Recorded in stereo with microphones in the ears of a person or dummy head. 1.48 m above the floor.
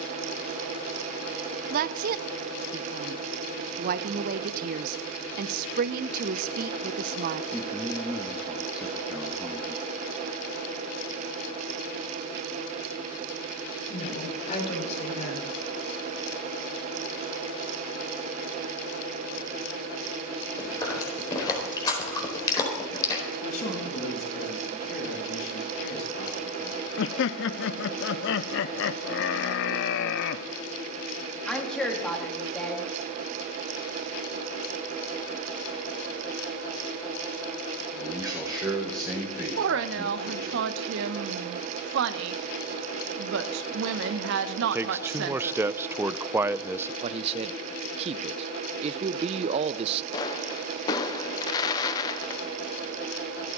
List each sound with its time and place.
1.7 s a woman speaking: 55° right (ahead or behind), 0.7 m
7.5 s a man speaking: 10° right (ahead or behind), 1.4 m
13.9 s a woman speaking: 35° left (ahead or behind), 5 m
20.6 s chewing: 20° left (ahead or behind), 4.5 m
23.4 s a man speaking: 40° left (ahead or behind), 9 m
27.0 s laughter: 65° left (ahead or behind), 0.6 m
31.5 s a woman speaking: 10° left (ahead or behind), 3 m
37.9 s a man speaking: 15° right (ahead or behind), 5.5 m
39.6 s a woman speaking: 65° right (ahead or behind), 1.2 m
44.7 s a man speaking: 20° right (ahead or behind), 0.6 m
47.0 s a man speaking: 40° right (ahead or behind), 0.6 m
50.1 s a pop: 20° left (ahead or behind), 1.0 m